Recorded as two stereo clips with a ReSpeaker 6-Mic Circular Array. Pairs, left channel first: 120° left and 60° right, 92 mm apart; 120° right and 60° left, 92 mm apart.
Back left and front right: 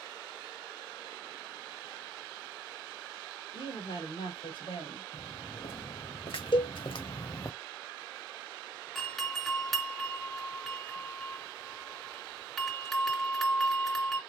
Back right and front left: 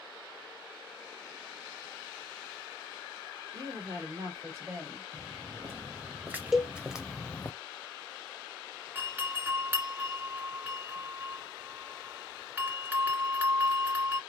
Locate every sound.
3.5 s a woman speaking: 100° left, 2.5 m; by 5.0 s 125° left, 3 m
5.1 s footsteps: 120° left, 2.5 m; by 7.5 s straight behind, 0.5 m
6.5 s a cowbell: 145° left, 0.7 m
8.9 s a doorbell: 35° left, 1.6 m